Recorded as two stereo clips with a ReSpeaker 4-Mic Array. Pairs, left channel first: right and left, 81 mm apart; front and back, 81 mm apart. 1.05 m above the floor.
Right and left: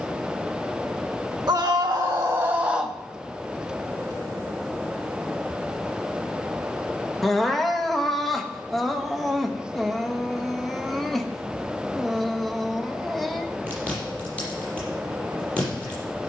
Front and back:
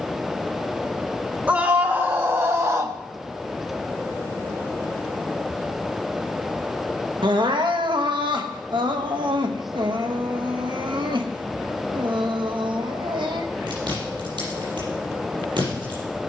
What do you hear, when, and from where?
1.5 s a scream: 120° left, 1.1 m; by 3.0 s 170° left, 0.8 m
7.2 s crying: straight behind, 1.1 m
13.7 s chewing: 165° right, 6 m